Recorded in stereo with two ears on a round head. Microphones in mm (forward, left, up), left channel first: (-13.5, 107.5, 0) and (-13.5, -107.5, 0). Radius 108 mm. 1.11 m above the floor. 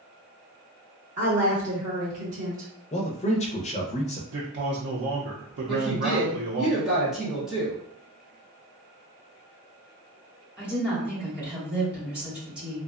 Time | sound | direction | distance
1.2 | a woman speaking | 35° right (ahead or behind) | 1.5 m
2.9 | a man speaking | 30° left (ahead or behind) | 0.6 m
4.3 | a man speaking | 50° right (ahead or behind) | 0.5 m
5.7 | a woman speaking | centre (ahead or behind) | 0.7 m
10.6 | a woman speaking | 5° right (ahead or behind) | 1.6 m